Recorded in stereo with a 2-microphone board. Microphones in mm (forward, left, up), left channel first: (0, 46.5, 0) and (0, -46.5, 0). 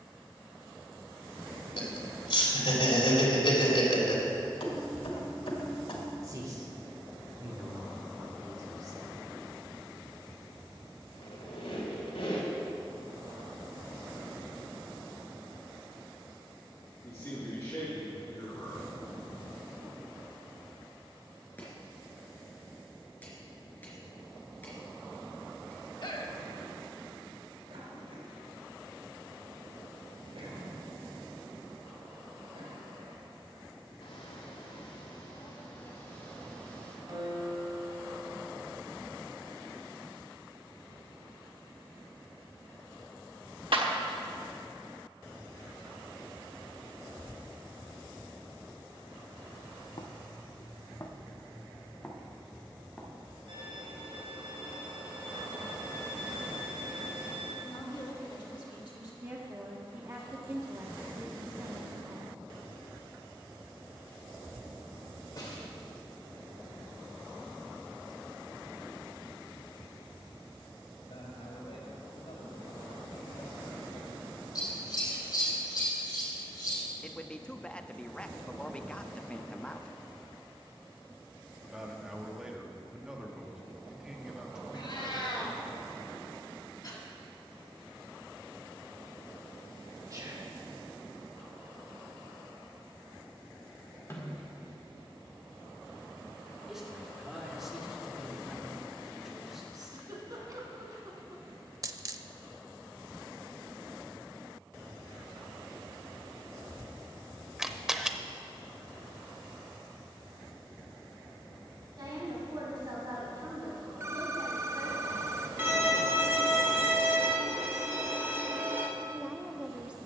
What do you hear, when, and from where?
1.8 s laughter: 70° left (ahead or behind), 3 m
4.6 s keys jangling: 70° left (ahead or behind), 1.8 m
6.2 s a man speaking: 40° right (ahead or behind), 2.5 m
11.1 s a squeak: 80° left, 2.5 m
17.0 s a man speaking: 30° left (ahead or behind), 5 m
21.6 s chopping: 20° left (ahead or behind), 3.5 m
26.0 s a man speaking: 55° left (ahead or behind), 1.6 m
27.7 s a cough: 75° right (ahead or behind), 4 m
34.0 s footsteps: 65° left (ahead or behind), 2.5 m; by 37.0 s 15° left (ahead or behind), 4.5 m
37.1 s a guitar: 50° right (ahead or behind), 1.9 m
43.7 s a clap: 65° right (ahead or behind), 1.2 m
49.6 s footsteps: 60° left (ahead or behind), 1.3 m; by 53.4 s 5° left (ahead or behind), 3.5 m
53.5 s a violin: 70° right (ahead or behind), 4 m
57.6 s a woman speaking: 55° left (ahead or behind), 2.5 m
59.2 s a woman speaking: 35° right (ahead or behind), 1.0 m
65.4 s a snare drum: 45° left (ahead or behind), 2.5 m
71.0 s a man speaking: 75° left (ahead or behind), 3.5 m
74.5 s scissors: 40° left (ahead or behind), 4.5 m
77.0 s a man speaking: 10° left (ahead or behind), 0.5 m
81.6 s a man speaking: 5° right (ahead or behind), 1.4 m
84.7 s a cat meowing: 55° left (ahead or behind), 2 m
86.8 s breathing: 45° left (ahead or behind), 2 m
90.1 s whispering: 40° right (ahead or behind), 3 m
94.1 s a snare drum: 30° left (ahead or behind), 1.9 m
96.7 s a man speaking: 5° right (ahead or behind), 2 m
99.7 s a giggle: 40° right (ahead or behind), 1.8 m
101.8 s a dropped coin: 40° right (ahead or behind), 0.5 m
107.6 s a camera shutter: 5° right (ahead or behind), 0.6 m
112.0 s a woman speaking: 50° right (ahead or behind), 4.5 m
114.0 s a phone ringing: 30° right (ahead or behind), 0.5 m
115.6 s a violin: 20° right (ahead or behind), 1.2 m
119.0 s a woman speaking: 10° right (ahead or behind), 0.9 m